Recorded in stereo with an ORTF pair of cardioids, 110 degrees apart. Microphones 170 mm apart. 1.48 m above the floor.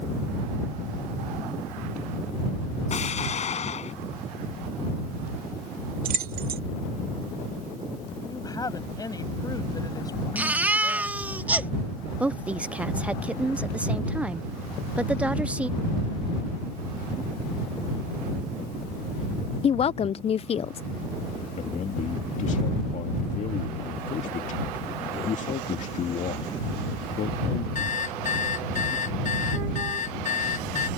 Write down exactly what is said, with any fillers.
Haven't any proof that it is for me. Both these cats had kittens at the same time, but the daughter seat. He welcomed new fields. And when they decide upon failure the first attempt, the cycles too long. But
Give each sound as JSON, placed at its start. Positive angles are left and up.
{"t": 2.9, "sound": "an explosion", "azimuth_deg": 40}
{"t": 6.0, "sound": "keys jangling", "azimuth_deg": -60}
{"t": 8.2, "sound": "a woman speaking", "azimuth_deg": 20}
{"t": 10.3, "sound": "a baby crying", "azimuth_deg": -10}
{"t": 12.2, "sound": "a woman speaking", "azimuth_deg": -5}
{"t": 19.6, "sound": "a woman speaking", "azimuth_deg": 35}
{"t": 21.6, "sound": "a man speaking", "azimuth_deg": 45}
{"t": 27.8, "sound": "an alarm clock", "azimuth_deg": 45}